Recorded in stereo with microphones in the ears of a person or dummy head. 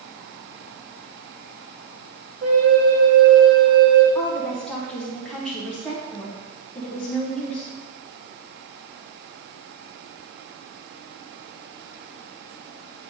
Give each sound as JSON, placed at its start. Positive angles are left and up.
{"t": 2.4, "sound": "a flute", "side_deg": -50, "distance_m": 1.2}
{"t": 4.2, "sound": "a woman speaking", "side_deg": 0, "distance_m": 1.3}